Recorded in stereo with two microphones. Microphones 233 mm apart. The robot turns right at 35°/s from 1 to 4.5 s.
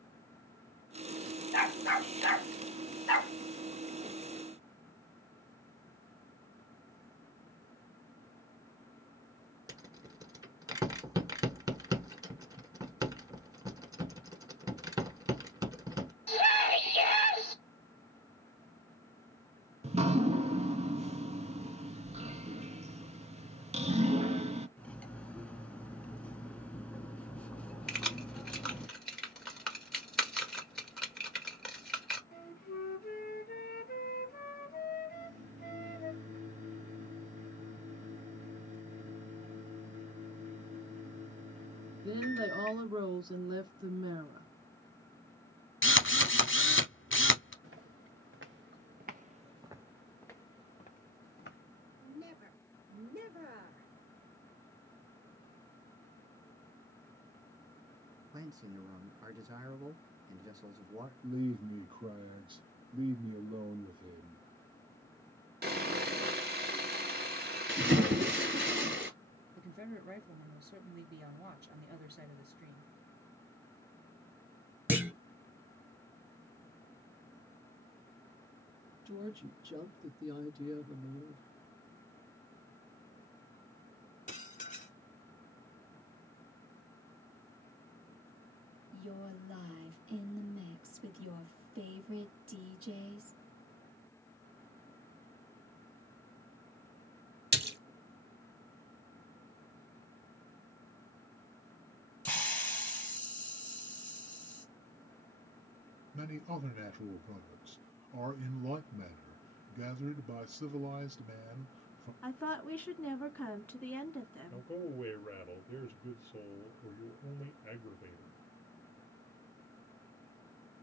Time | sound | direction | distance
1.5 | a dog barking | 40° left (ahead or behind) | 1.0 m
9.7 | a rattle | 15° right (ahead or behind) | 1.0 m
16.3 | a scream | 25° left (ahead or behind) | 1.2 m
19.8 | dripping | 25° right (ahead or behind) | 0.6 m
24.8 | cutlery clinking | 5° left (ahead or behind) | 0.7 m
27.9 | keys jangling | centre (ahead or behind) | 1.7 m
32.3 | a flute | 40° left (ahead or behind) | 1.0 m
35.1 | a microwave | 30° right (ahead or behind) | 1.6 m
42.0 | a woman speaking | 20° right (ahead or behind) | 1.1 m
45.8 | a drill | 55° left (ahead or behind) | 1.2 m
47.6 | footsteps | 65° right (ahead or behind) | 1.4 m
52.0 | a woman speaking | 40° right (ahead or behind) | 1.8 m
58.3 | a man speaking | 15° right (ahead or behind) | 1.2 m
61.2 | a man speaking | 20° right (ahead or behind) | 1.5 m
65.6 | sawing | 40° right (ahead or behind) | 1.2 m
67.7 | a splash | 50° right (ahead or behind) | 2.5 m
69.6 | a woman speaking | 45° right (ahead or behind) | 2.5 m
74.9 | a clunk | 5° right (ahead or behind) | 0.8 m
79.0 | a woman speaking | 15° right (ahead or behind) | 1.4 m
84.3 | dishes clattering | 30° left (ahead or behind) | 1.2 m
88.9 | a woman speaking | 55° right (ahead or behind) | 2.0 m
97.5 | a splash | 40° right (ahead or behind) | 1.6 m
102.2 | a hiss | 5° left (ahead or behind) | 0.7 m
106.1 | a man speaking | 30° right (ahead or behind) | 1.4 m
112.2 | a woman speaking | 5° left (ahead or behind) | 1.2 m
114.5 | a man speaking | 10° left (ahead or behind) | 1.8 m